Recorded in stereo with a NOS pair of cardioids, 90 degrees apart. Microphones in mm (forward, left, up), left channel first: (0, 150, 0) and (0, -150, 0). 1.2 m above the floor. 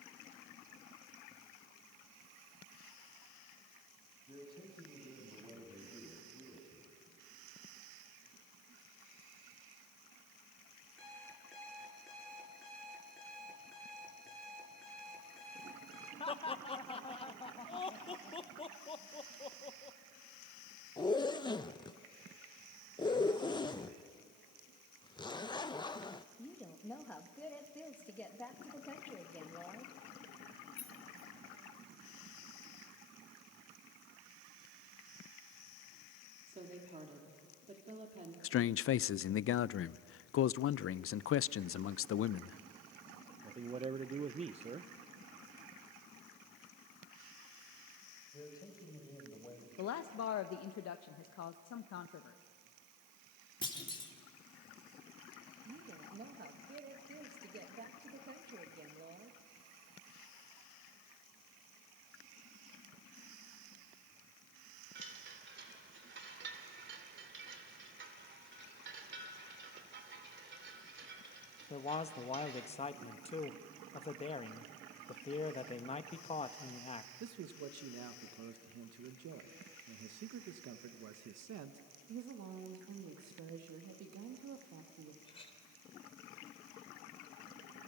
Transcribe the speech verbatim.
They're taking it in the way they do it, really. You don't know how good it feels to get back to the country again, Lloyd. So they parted, but Philip and... Strange faces in the guardroom caused wonderings and questions amongst the women. Nothing whatever to do with me, sir. The last bar of the introduction has caused some controversy. You don't know how good it feels to get back to the country again, Lloyd. There was the wild excitement, too, of the daring, the fear that they might be caught in the act. This was what she now proposed to him to enjoy, and his secret discomfort was his sense. His alarm from the exposure had begun to affect the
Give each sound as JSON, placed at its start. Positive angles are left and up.
{"t": 4.3, "sound": "a man speaking", "azimuth_deg": -15, "distance_m": 7.5}
{"t": 11.0, "sound": "an alarm clock", "azimuth_deg": 0, "distance_m": 9.5}
{"t": 16.2, "sound": "laughter", "azimuth_deg": 20, "distance_m": 1.1}
{"t": 21.0, "sound": "a zipper", "azimuth_deg": 15, "distance_m": 0.7}
{"t": 26.4, "sound": "a woman speaking", "azimuth_deg": 5, "distance_m": 2.0}
{"t": 30.8, "sound": "keys jangling", "azimuth_deg": 20, "distance_m": 4.5}
{"t": 36.5, "sound": "a woman speaking", "azimuth_deg": -25, "distance_m": 3.5}
{"t": 38.4, "sound": "a man speaking", "azimuth_deg": 50, "distance_m": 0.6}
{"t": 43.4, "sound": "a man speaking", "azimuth_deg": -25, "distance_m": 0.5}
{"t": 48.3, "sound": "a man speaking", "azimuth_deg": 15, "distance_m": 6.0}
{"t": 49.8, "sound": "a woman speaking", "azimuth_deg": 60, "distance_m": 0.9}
{"t": 53.6, "sound": "a clunk", "azimuth_deg": 15, "distance_m": 3.0}
{"t": 55.6, "sound": "a woman speaking", "azimuth_deg": -35, "distance_m": 1.8}
{"t": 65.0, "sound": "a chime", "azimuth_deg": -40, "distance_m": 2.5}
{"t": 71.7, "sound": "a man speaking", "azimuth_deg": 20, "distance_m": 1.2}
{"t": 77.2, "sound": "a man speaking", "azimuth_deg": -70, "distance_m": 1.4}
{"t": 82.1, "sound": "a woman speaking", "azimuth_deg": -70, "distance_m": 1.8}
{"t": 85.2, "sound": "a clink", "azimuth_deg": 20, "distance_m": 3.5}